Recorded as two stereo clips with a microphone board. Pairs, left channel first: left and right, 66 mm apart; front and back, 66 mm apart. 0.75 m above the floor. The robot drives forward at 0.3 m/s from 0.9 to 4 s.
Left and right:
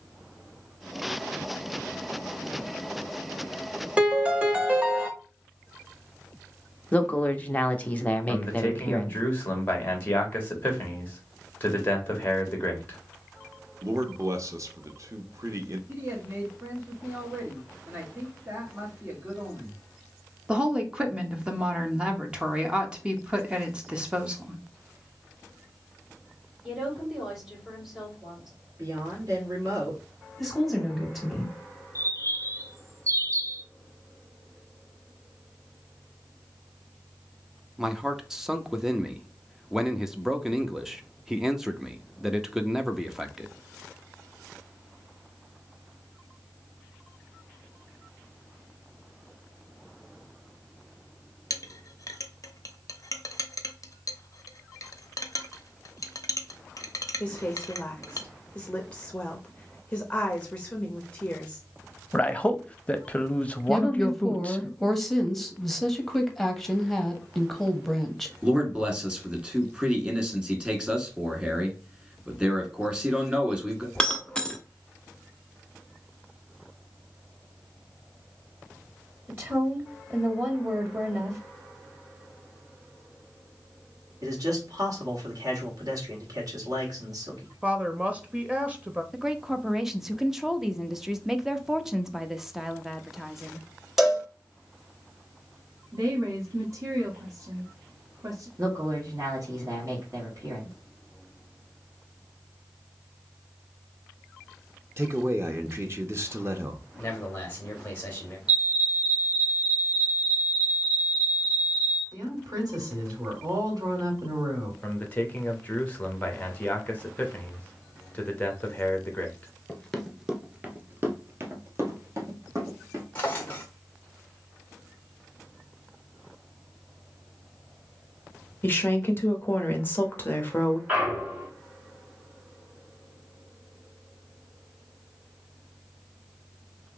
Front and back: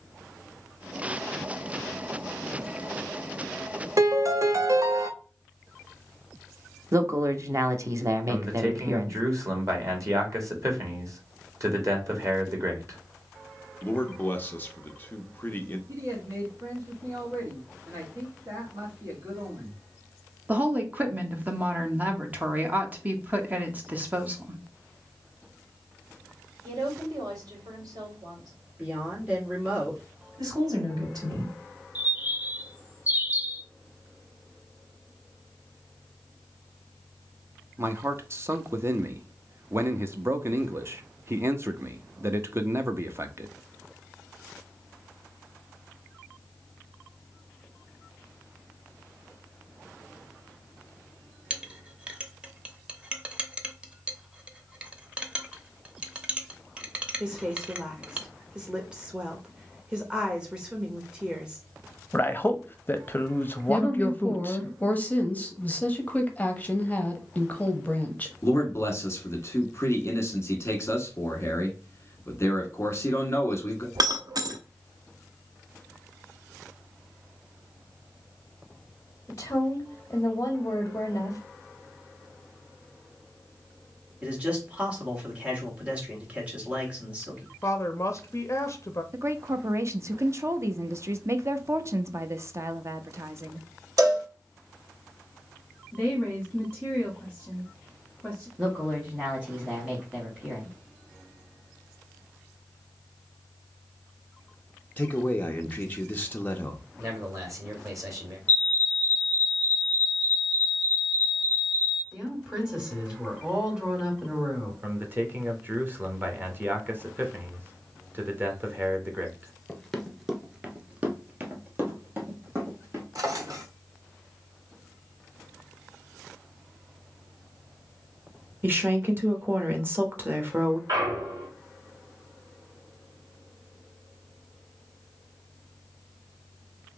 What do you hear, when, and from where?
4.0 s a piano: 160° right, 0.7 m
6.9 s a woman speaking: 155° left, 0.6 m
8.3 s a man speaking: 150° left, 1.4 m
13.8 s a man speaking: 60° right, 0.8 m
15.9 s a man speaking: 145° right, 1.6 m
20.5 s a woman speaking: 145° right, 0.9 m
26.6 s a woman speaking: 175° right, 2.5 m
28.8 s a woman speaking: 115° right, 1.9 m
30.4 s a woman speaking: straight behind, 2.5 m
31.9 s a bird: 120° right, 0.7 m
37.8 s a man speaking: 170° right, 0.5 m
51.5 s a clink: 105° left, 0.6 m
57.2 s a woman speaking: 125° left, 0.8 m
62.1 s a man speaking: 30° left, 0.6 m
63.7 s a woman speaking: straight ahead, 0.8 m
68.4 s a man speaking: 25° right, 1.4 m
74.0 s breaking glass: 165° left, 0.6 m
79.3 s a woman speaking: 45° right, 1.3 m
84.2 s a man speaking: 110° right, 1.9 m
87.6 s a woman speaking: 25° right, 0.7 m
89.1 s a woman speaking: 170° right, 0.5 m
94.0 s a cowbell: 175° right, 1.6 m
95.9 s a woman speaking: 85° right, 1.3 m
98.6 s a woman speaking: 115° right, 1.6 m
105.0 s a man speaking: 60° right, 0.7 m
107.0 s a man speaking: 145° left, 1.9 m
108.5 s a fire alarm: 55° right, 1.6 m
112.1 s a woman speaking: 105° right, 2 m
114.8 s a man speaking: 140° left, 0.9 m
119.7 s running footsteps: 55° left, 0.7 m; by 123.0 s 130° right, 1.9 m
123.2 s a drawer: 150° left, 1.1 m
128.6 s a woman speaking: 135° left, 0.8 m
130.9 s a clunk: 160° right, 2 m